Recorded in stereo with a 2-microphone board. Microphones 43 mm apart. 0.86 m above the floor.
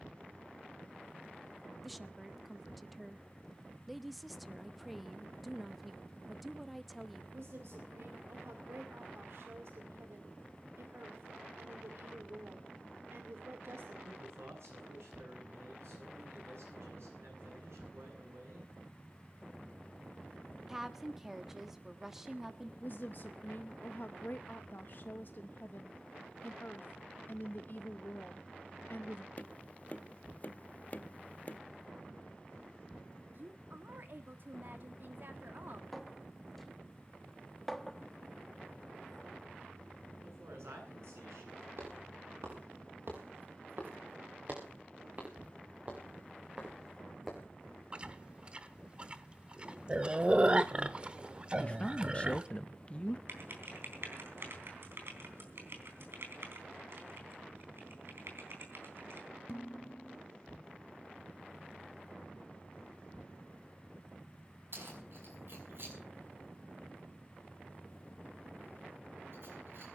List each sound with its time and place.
1.8 s a woman speaking: centre (ahead or behind), 0.7 m
7.3 s a woman speaking: 75° right (ahead or behind), 2 m
14.1 s a man speaking: 85° right, 8.5 m
20.7 s a woman speaking: 5° right (ahead or behind), 1.6 m
22.8 s a woman speaking: 50° left (ahead or behind), 0.7 m
29.4 s tapping: 35° left (ahead or behind), 0.6 m
33.3 s a woman speaking: 50° right (ahead or behind), 1.8 m
35.9 s a clink: 5° left (ahead or behind), 1.1 m
40.2 s a woman speaking: 90° right, 8 m
41.8 s footsteps: 70° right (ahead or behind), 8 m; by 47.5 s 5° right (ahead or behind), 5.5 m
47.9 s chewing: 25° right (ahead or behind), 0.8 m
51.6 s a man speaking: 30° left (ahead or behind), 0.8 m
53.3 s typing on a keyboard: 60° right (ahead or behind), 3.5 m
59.5 s dishes clattering: 60° left (ahead or behind), 1.0 m
64.7 s keys jangling: 60° right (ahead or behind), 6 m